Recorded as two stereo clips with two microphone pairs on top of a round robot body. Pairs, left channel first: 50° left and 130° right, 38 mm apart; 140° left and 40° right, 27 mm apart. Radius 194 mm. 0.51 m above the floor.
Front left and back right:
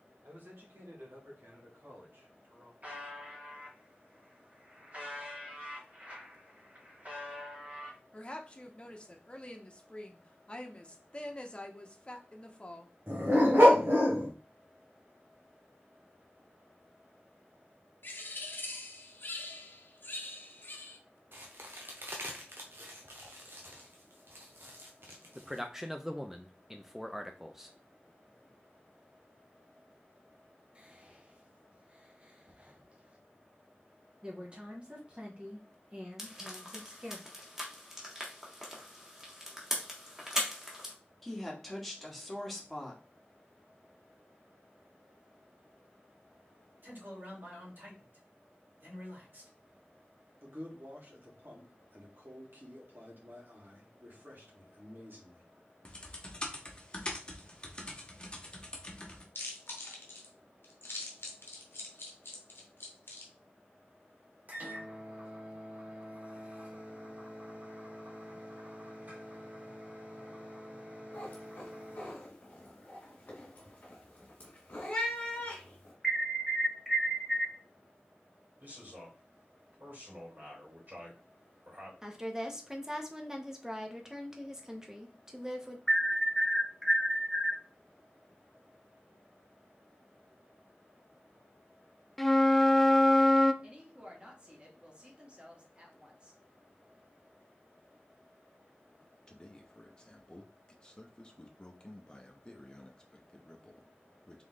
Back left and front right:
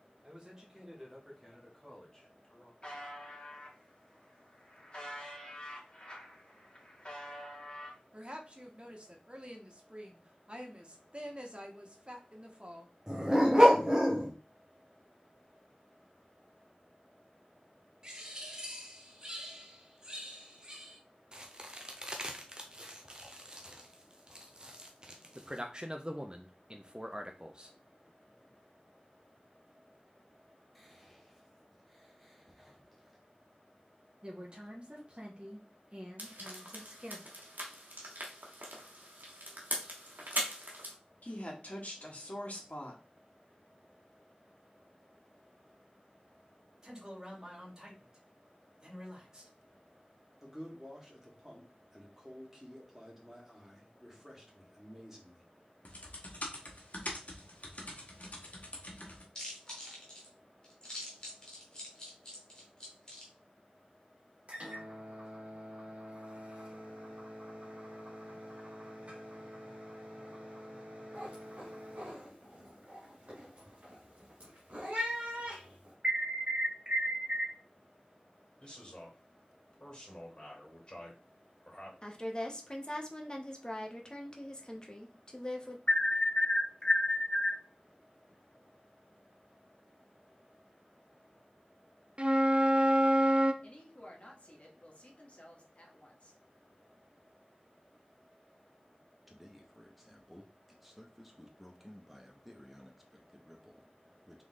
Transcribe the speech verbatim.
I was educated at Upper Canada College, Toronto. Perhaps you have noticed that early in the spring, I am as thin as I was fat in the fall. The production of The Woman in four articles. There were times of plenty and times of scarcity. He had touched a sore spot. Tentacle around my arm tightened, then relaxed. A good wash at the pump and a cold key applied to my eye refreshed me amazingly. This is a personal matter which I perhaps... After this, Prince Asmund and his bride returned to his country to live with... Any who are not seated will seat themselves at once. Today, for example, its surface was broken by a very unexpected ripple, which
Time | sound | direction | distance
0.2 | a man speaking | 105° right | 2.5 m
2.8 | a buzzer | 175° right | 2.5 m
8.1 | a woman speaking | straight ahead | 1.2 m
13.1 | a dog barking | 110° right | 1.0 m
18.0 | a bird | 20° left | 0.8 m
21.3 | a crack | 100° right | 0.5 m
25.4 | a man speaking | 50° right | 0.8 m
30.8 | whispering | 150° right | 1.0 m
34.2 | a woman speaking | 85° right | 1.3 m
36.2 | frying | 50° right | 1.2 m
41.2 | a woman speaking | 135° left | 1.7 m
46.8 | a man speaking | 115° right | 2.5 m
50.4 | a man speaking | 120° right | 2.5 m
55.9 | typing on a keyboard | 115° left | 1.1 m
59.4 | chewing | 75° left | 0.9 m
64.5 | a microwave | 85° right | 1.6 m
71.1 | a cat meowing | straight ahead | 1.3 m
76.0 | an alarm | 45° right | 1.9 m
78.6 | a man speaking | 170° right | 3 m
82.0 | a woman speaking | 155° left | 1.1 m
85.9 | an alarm | 145° left | 1.6 m
92.2 | a flute | 20° right | 0.6 m
93.6 | a woman speaking | 165° left | 1.7 m
99.3 | a man speaking | 50° left | 1.0 m